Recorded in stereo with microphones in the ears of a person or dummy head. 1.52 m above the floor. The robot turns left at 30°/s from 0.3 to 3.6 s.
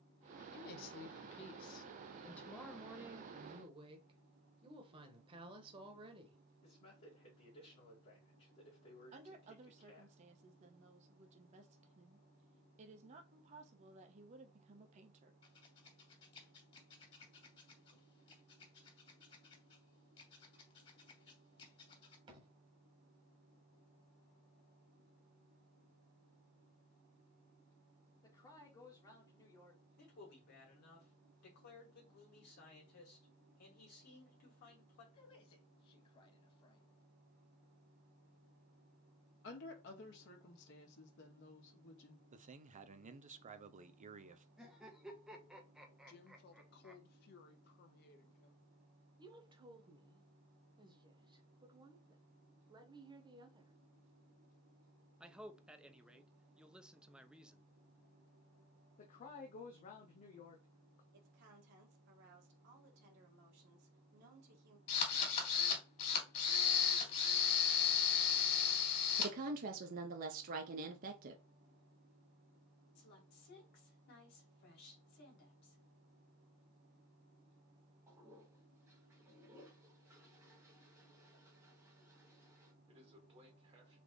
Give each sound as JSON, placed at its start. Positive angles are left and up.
{"t": 0.5, "sound": "a woman speaking", "azimuth_deg": 65, "distance_m": 1.1}
{"t": 6.6, "sound": "a man speaking", "side_deg": 50, "distance_m": 1.7}
{"t": 9.1, "sound": "a woman speaking", "side_deg": -40, "distance_m": 0.7}
{"t": 15.4, "sound": "scissors", "side_deg": 25, "distance_m": 1.9}
{"t": 22.3, "sound": "a thud", "side_deg": -30, "distance_m": 1.4}
{"t": 28.2, "sound": "a man speaking", "side_deg": 25, "distance_m": 1.6}
{"t": 30.0, "sound": "a man speaking", "side_deg": 65, "distance_m": 2.0}
{"t": 35.1, "sound": "a man speaking", "side_deg": 30, "distance_m": 1.6}
{"t": 39.4, "sound": "a woman speaking", "side_deg": 65, "distance_m": 1.4}
{"t": 42.3, "sound": "a man speaking", "side_deg": -40, "distance_m": 0.5}
{"t": 44.6, "sound": "laughter", "side_deg": 0, "distance_m": 1.1}
{"t": 46.1, "sound": "a woman speaking", "side_deg": 55, "distance_m": 1.0}
{"t": 49.2, "sound": "a woman speaking", "side_deg": -25, "distance_m": 1.0}
{"t": 55.2, "sound": "a man speaking", "side_deg": -10, "distance_m": 0.6}
{"t": 59.0, "sound": "a man speaking", "side_deg": 45, "distance_m": 0.6}
{"t": 61.1, "sound": "a woman speaking", "side_deg": -65, "distance_m": 1.7}
{"t": 64.9, "sound": "a drill", "side_deg": 40, "distance_m": 2.0}
{"t": 69.2, "sound": "a woman speaking", "side_deg": -50, "distance_m": 0.7}
{"t": 73.0, "sound": "a woman speaking", "side_deg": 65, "distance_m": 2.0}
{"t": 78.1, "sound": "a toilet flushing", "side_deg": -10, "distance_m": 1.0}
{"t": 82.9, "sound": "a man speaking", "side_deg": -35, "distance_m": 2.0}